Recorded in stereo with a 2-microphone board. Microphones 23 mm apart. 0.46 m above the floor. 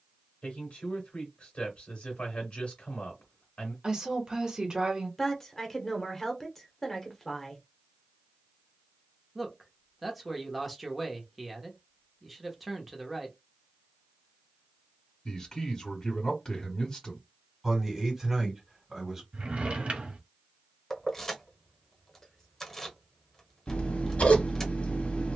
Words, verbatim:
taking two or three steps as if I had just come up. I'm. I saw Percy driving. But I could no more help it than I could fly. Look, that's where you lost your way, he added. You should have turned to the right. These keys were given up to him instant. On the eighth night, I was...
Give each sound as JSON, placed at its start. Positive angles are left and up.
{"t": 0.4, "sound": "a man speaking", "side_deg": 60, "distance_m": 1.6}
{"t": 3.8, "sound": "a woman speaking", "side_deg": -30, "distance_m": 1.1}
{"t": 5.2, "sound": "a woman speaking", "side_deg": 15, "distance_m": 0.9}
{"t": 9.3, "sound": "a man speaking", "side_deg": -5, "distance_m": 0.8}
{"t": 15.2, "sound": "a man speaking", "side_deg": 30, "distance_m": 2.0}
{"t": 17.6, "sound": "a man speaking", "side_deg": -15, "distance_m": 1.8}
{"t": 19.3, "sound": "a drawer", "side_deg": -65, "distance_m": 0.9}
{"t": 20.9, "sound": "keys jangling", "side_deg": 15, "distance_m": 0.9}
{"t": 23.7, "sound": "scissors", "side_deg": 70, "distance_m": 0.8}